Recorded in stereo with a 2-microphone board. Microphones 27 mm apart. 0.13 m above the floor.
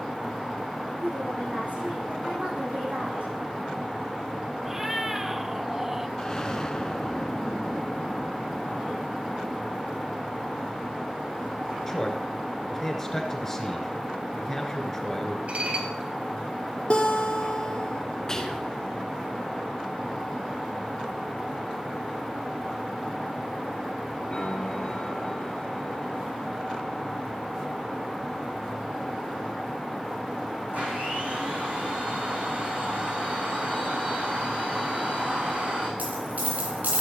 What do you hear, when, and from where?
1.0 s a woman speaking: 70° right (ahead or behind), 7.5 m; by 3.3 s 65° right (ahead or behind), 8.5 m
4.7 s a cat meowing: 15° right (ahead or behind), 0.6 m
6.2 s an explosion: 25° left (ahead or behind), 1.5 m
11.9 s a man speaking: 15° left (ahead or behind), 2.5 m
15.5 s dishes clattering: 50° right (ahead or behind), 1.9 m
16.9 s a guitar: 45° left (ahead or behind), 3 m
18.3 s whispering: 25° left (ahead or behind), 2.0 m
24.3 s a piano: 20° left (ahead or behind), 2.5 m
30.7 s a blender: 75° right (ahead or behind), 8.5 m
36.0 s a dropped coin: 80° right, 4 m